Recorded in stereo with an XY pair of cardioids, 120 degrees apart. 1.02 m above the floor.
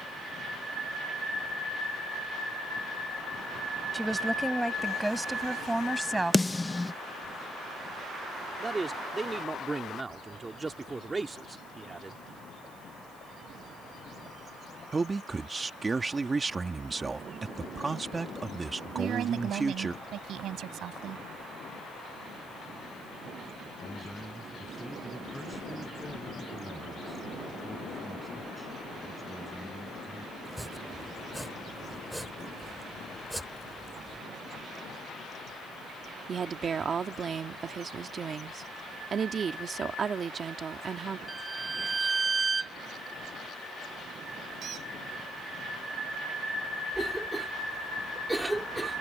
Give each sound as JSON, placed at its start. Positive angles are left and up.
{"t": 3.9, "sound": "a woman speaking", "azimuth_deg": -10}
{"t": 6.3, "sound": "a snare drum", "azimuth_deg": 10}
{"t": 8.6, "sound": "a man speaking", "azimuth_deg": -25}
{"t": 14.9, "sound": "a man speaking", "azimuth_deg": -25}
{"t": 18.9, "sound": "a woman speaking", "azimuth_deg": -65}
{"t": 23.8, "sound": "a man speaking", "azimuth_deg": -5}
{"t": 30.4, "sound": "chopping", "azimuth_deg": -5}
{"t": 36.3, "sound": "a woman speaking", "azimuth_deg": -40}
{"t": 41.3, "sound": "a violin", "azimuth_deg": -30}
{"t": 44.6, "sound": "a squeak", "azimuth_deg": -55}
{"t": 46.9, "sound": "a cough", "azimuth_deg": -15}